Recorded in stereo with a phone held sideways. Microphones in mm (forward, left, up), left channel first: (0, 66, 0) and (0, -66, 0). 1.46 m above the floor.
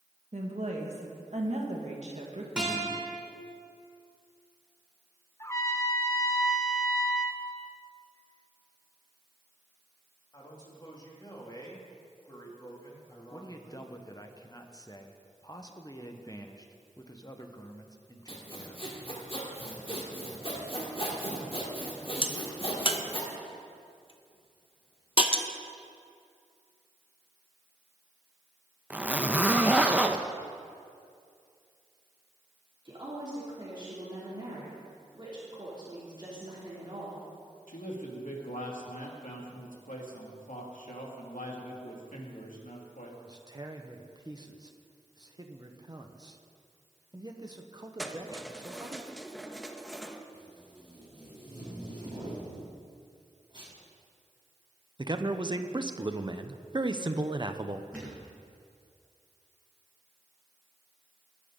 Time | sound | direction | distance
0.3 | a woman speaking | 60° right (ahead or behind) | 2 m
2.6 | a guitar | 5° right (ahead or behind) | 3.5 m
5.4 | a trumpet | 20° left (ahead or behind) | 1.0 m
10.3 | a man speaking | 30° left (ahead or behind) | 3 m
13.3 | a man speaking | 30° left (ahead or behind) | 1.2 m
18.3 | sawing | 45° left (ahead or behind) | 2.5 m
22.2 | a crack | 40° left (ahead or behind) | 0.8 m
28.9 | a zipper | 10° right (ahead or behind) | 0.7 m
32.9 | a woman speaking | 35° right (ahead or behind) | 3 m
37.7 | a man speaking | 85° left | 2.5 m
43.2 | a man speaking | 30° right (ahead or behind) | 1.2 m
48.0 | keys jangling | 5° left (ahead or behind) | 1.0 m
50.3 | tape being pulled | 35° right (ahead or behind) | 4 m
55.0 | a man speaking | 35° right (ahead or behind) | 0.7 m
57.9 | a thud | 5° left (ahead or behind) | 6 m